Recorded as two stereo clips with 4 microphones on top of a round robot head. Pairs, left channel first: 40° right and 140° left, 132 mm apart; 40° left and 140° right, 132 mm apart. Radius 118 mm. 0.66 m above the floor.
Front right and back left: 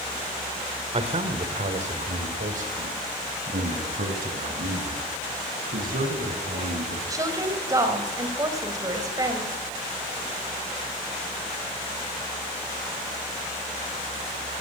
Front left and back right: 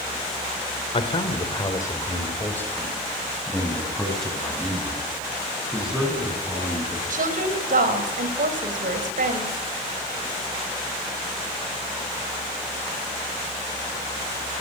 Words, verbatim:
I found the product of being wholesome when posted by email. Preservative oriented. Children, dogs, and horses were its friends.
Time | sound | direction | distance
0.9 | a man speaking | 90° left | 2.5 m
7.1 | a woman speaking | 155° right | 3.5 m